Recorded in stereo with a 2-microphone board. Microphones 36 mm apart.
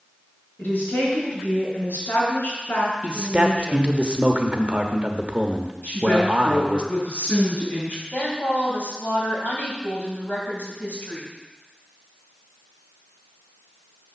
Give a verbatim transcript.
It is taken to be an established fact. He stepped into the smoking compartment of the Pullman, where I was soon to enter. Then followed a slaughter unequaled in the records of history.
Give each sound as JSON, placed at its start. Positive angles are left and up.
{"t": 0.6, "sound": "a woman speaking", "side_deg": 80, "distance_m": 4.5}
{"t": 3.0, "sound": "a man speaking", "side_deg": -35, "distance_m": 1.0}
{"t": 5.8, "sound": "a woman speaking", "side_deg": 60, "distance_m": 5.0}
{"t": 8.1, "sound": "a woman speaking", "side_deg": 50, "distance_m": 3.0}